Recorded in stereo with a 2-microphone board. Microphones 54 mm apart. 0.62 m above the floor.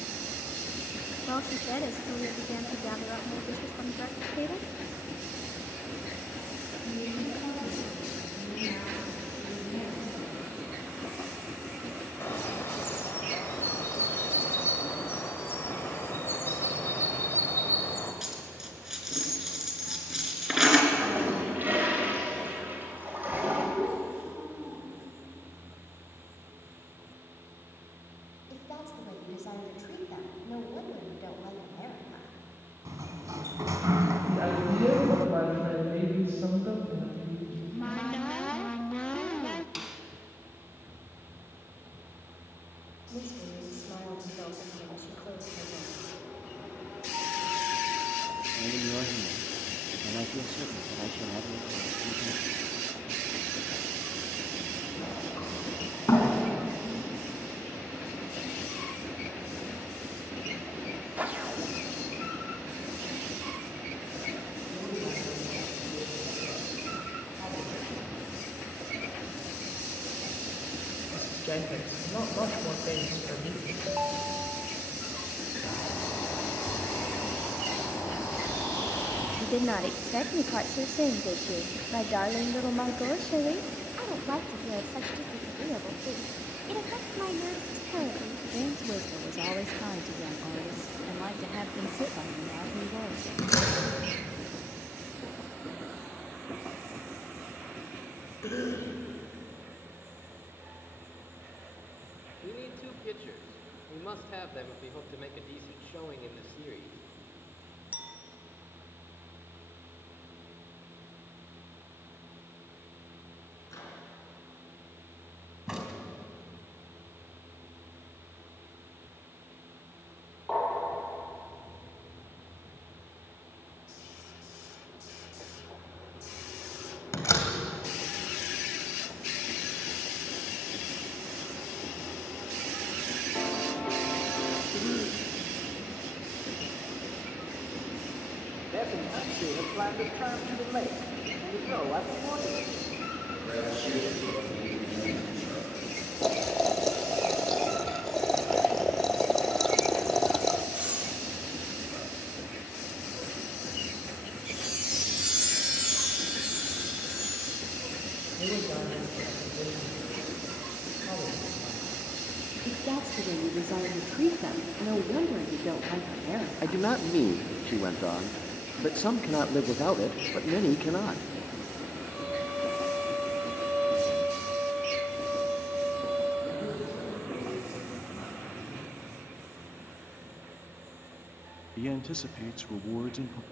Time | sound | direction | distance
1.3 | a woman speaking | 45° left (ahead or behind) | 0.8 m
6.8 | a woman speaking | 60° left (ahead or behind) | 5 m
12.2 | a bird | 45° left (ahead or behind) | 2.5 m
18.2 | a dropped coin | 10° right (ahead or behind) | 3.5 m
20.9 | a toilet flushing | 35° right (ahead or behind) | 4 m
23.7 | a child speaking | 25° right (ahead or behind) | 6 m
28.5 | a woman speaking | 75° left (ahead or behind) | 3.5 m
32.9 | a sliding door | 80° right | 1.3 m
34.3 | a woman speaking | 45° right (ahead or behind) | 3 m
37.5 | a cupboard door | 20° left (ahead or behind) | 0.6 m
39.8 | a snare drum | 5° right (ahead or behind) | 1.8 m
43.1 | a woman speaking | 45° left (ahead or behind) | 3 m
47.1 | a flute | 65° right (ahead or behind) | 3 m
48.6 | a man speaking | 15° right (ahead or behind) | 0.8 m
55.0 | a sliding door | 55° left (ahead or behind) | 4.5 m
61.2 | a whoosh | 30° right (ahead or behind) | 1.6 m
64.7 | a woman speaking | 15° right (ahead or behind) | 5 m
71.1 | a woman speaking | 40° left (ahead or behind) | 3 m
73.9 | a ringtone | 35° right (ahead or behind) | 1.4 m
75.6 | a bird | 75° left (ahead or behind) | 5 m
79.4 | a woman speaking | 10° left (ahead or behind) | 0.7 m
84.0 | a woman speaking | 25° right (ahead or behind) | 0.7 m
88.5 | a woman speaking | 10° right (ahead or behind) | 0.6 m
93.4 | a door slam | 85° left | 4.5 m
98.4 | a cough | 65° left (ahead or behind) | 2.5 m
102.4 | a man speaking | 30° left (ahead or behind) | 1.4 m
107.9 | a clink | 30° right (ahead or behind) | 1.5 m
113.7 | a microwave | 70° left (ahead or behind) | 6 m
115.7 | a crack | 10° right (ahead or behind) | 3.5 m
120.5 | tapping | 5° left (ahead or behind) | 8.5 m
127.1 | a door slam | 65° left (ahead or behind) | 2.5 m
133.3 | a piano | 15° left (ahead or behind) | 1.5 m
134.7 | a cough | 35° left (ahead or behind) | 1.0 m
138.7 | a man speaking | 30° right (ahead or behind) | 1.8 m
143.3 | a man speaking | 5° left (ahead or behind) | 9 m
146.2 | boiling | 10° left (ahead or behind) | 0.7 m
150.7 | breathing | 25° right (ahead or behind) | 1.6 m
154.4 | a chime | 15° right (ahead or behind) | 5 m
158.4 | a woman speaking | 20° left (ahead or behind) | 2.5 m
162.7 | a woman speaking | 40° right (ahead or behind) | 1.1 m
166.6 | a man speaking | 25° left (ahead or behind) | 0.7 m
172.1 | a violin | 25° right (ahead or behind) | 8 m
176.5 | a man speaking | 75° left (ahead or behind) | 6.5 m
181.8 | a man speaking | 15° left (ahead or behind) | 0.6 m